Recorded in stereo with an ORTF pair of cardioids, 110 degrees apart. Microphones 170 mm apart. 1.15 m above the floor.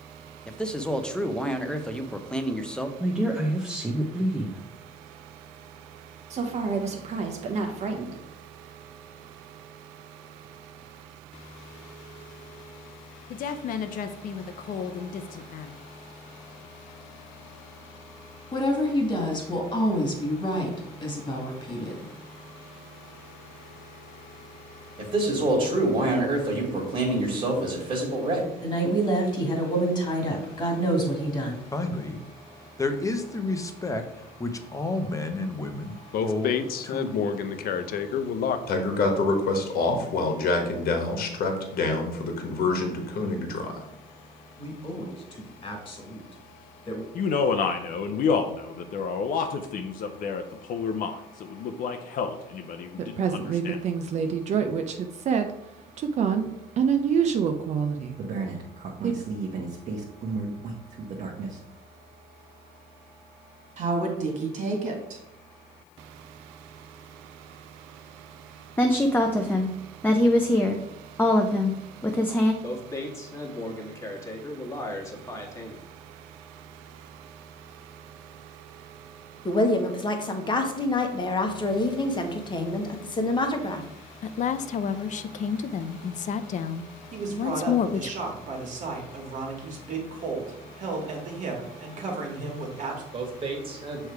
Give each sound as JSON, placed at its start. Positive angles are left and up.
{"t": 0.5, "sound": "a man speaking", "azimuth_deg": 5, "distance_m": 0.7}
{"t": 3.0, "sound": "a man speaking", "azimuth_deg": -5, "distance_m": 0.7}
{"t": 6.3, "sound": "a woman speaking", "azimuth_deg": -45, "distance_m": 1.2}
{"t": 13.3, "sound": "a woman speaking", "azimuth_deg": 55, "distance_m": 0.5}
{"t": 18.5, "sound": "a woman speaking", "azimuth_deg": 30, "distance_m": 2.0}
{"t": 25.0, "sound": "a man speaking", "azimuth_deg": -40, "distance_m": 2.0}
{"t": 28.6, "sound": "a woman speaking", "azimuth_deg": 25, "distance_m": 2.0}
{"t": 31.7, "sound": "a man speaking", "azimuth_deg": 20, "distance_m": 0.8}
{"t": 36.1, "sound": "a man speaking", "azimuth_deg": 65, "distance_m": 0.6}
{"t": 38.7, "sound": "a man speaking", "azimuth_deg": 60, "distance_m": 1.2}
{"t": 44.6, "sound": "a man speaking", "azimuth_deg": 30, "distance_m": 2.0}
{"t": 47.1, "sound": "a man speaking", "azimuth_deg": 60, "distance_m": 0.5}
{"t": 53.0, "sound": "a woman speaking", "azimuth_deg": -45, "distance_m": 0.5}
{"t": 58.2, "sound": "a man speaking", "azimuth_deg": -50, "distance_m": 1.1}
{"t": 63.8, "sound": "a woman speaking", "azimuth_deg": -50, "distance_m": 2.5}
{"t": 68.8, "sound": "a woman speaking", "azimuth_deg": 10, "distance_m": 0.6}
{"t": 72.6, "sound": "a man speaking", "azimuth_deg": 20, "distance_m": 1.5}
{"t": 79.5, "sound": "a woman speaking", "azimuth_deg": 30, "distance_m": 1.0}
{"t": 84.2, "sound": "a woman speaking", "azimuth_deg": 50, "distance_m": 0.5}
{"t": 87.1, "sound": "a man speaking", "azimuth_deg": -50, "distance_m": 1.9}
{"t": 93.1, "sound": "a man speaking", "azimuth_deg": -35, "distance_m": 1.8}